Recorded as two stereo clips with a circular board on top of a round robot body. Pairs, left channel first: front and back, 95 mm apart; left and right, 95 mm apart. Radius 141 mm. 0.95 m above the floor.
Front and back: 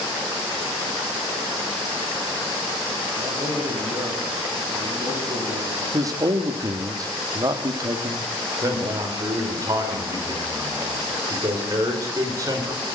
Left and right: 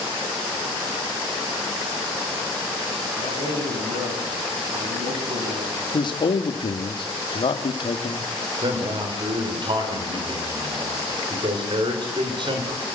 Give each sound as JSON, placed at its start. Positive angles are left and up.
{"t": 3.2, "sound": "a man speaking", "azimuth_deg": -115, "distance_m": 9.5}
{"t": 5.9, "sound": "a man speaking", "azimuth_deg": 125, "distance_m": 2.0}
{"t": 8.6, "sound": "a man speaking", "azimuth_deg": -125, "distance_m": 5.0}